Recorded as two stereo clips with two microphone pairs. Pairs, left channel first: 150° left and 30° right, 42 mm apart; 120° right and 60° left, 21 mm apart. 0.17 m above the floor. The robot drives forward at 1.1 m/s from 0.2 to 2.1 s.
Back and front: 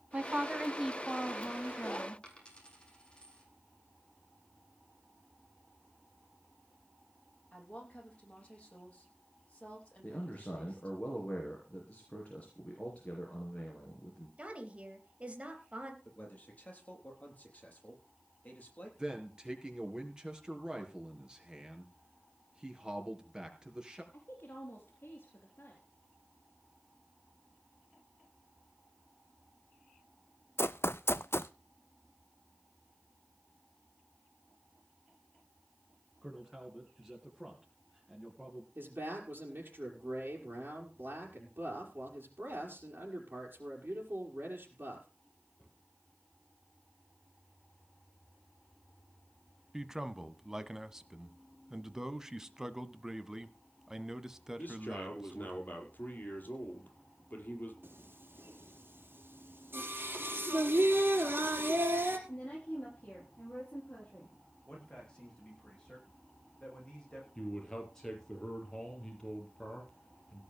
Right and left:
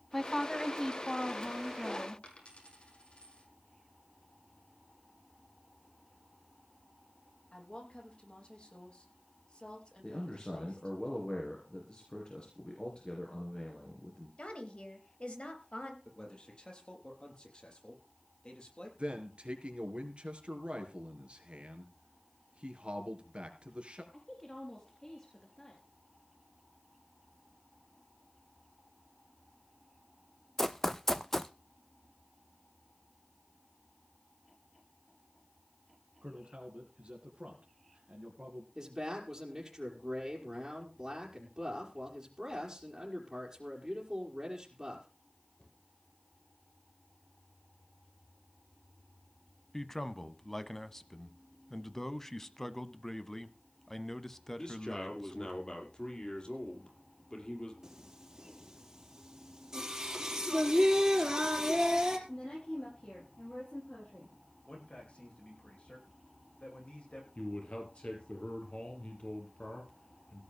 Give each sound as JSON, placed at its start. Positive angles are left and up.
{"t": 0.1, "sound": "a woman speaking", "azimuth_deg": -45, "distance_m": 1.5}
{"t": 2.2, "sound": "a dropped coin", "azimuth_deg": -140, "distance_m": 4.0}
{"t": 7.5, "sound": "a woman speaking", "azimuth_deg": -150, "distance_m": 7.5}
{"t": 10.0, "sound": "a man speaking", "azimuth_deg": -155, "distance_m": 4.0}
{"t": 14.4, "sound": "a woman speaking", "azimuth_deg": -90, "distance_m": 3.5}
{"t": 16.1, "sound": "a man speaking", "azimuth_deg": -155, "distance_m": 6.0}
{"t": 19.0, "sound": "a man speaking", "azimuth_deg": 40, "distance_m": 3.5}
{"t": 24.1, "sound": "a woman speaking", "azimuth_deg": -170, "distance_m": 3.5}
{"t": 30.6, "sound": "running footsteps", "azimuth_deg": 170, "distance_m": 0.6}
{"t": 36.2, "sound": "a man speaking", "azimuth_deg": 55, "distance_m": 3.0}
{"t": 38.8, "sound": "a man speaking", "azimuth_deg": 5, "distance_m": 4.5}
{"t": 45.6, "sound": "a cupboard door", "azimuth_deg": -130, "distance_m": 8.0}
{"t": 49.7, "sound": "a man speaking", "azimuth_deg": -85, "distance_m": 1.0}
{"t": 54.6, "sound": "a man speaking", "azimuth_deg": -165, "distance_m": 5.5}
{"t": 57.8, "sound": "singing", "azimuth_deg": 0, "distance_m": 4.5}
{"t": 62.3, "sound": "a woman speaking", "azimuth_deg": -150, "distance_m": 9.0}
{"t": 64.7, "sound": "a man speaking", "azimuth_deg": -140, "distance_m": 8.0}
{"t": 67.3, "sound": "a man speaking", "azimuth_deg": -135, "distance_m": 4.0}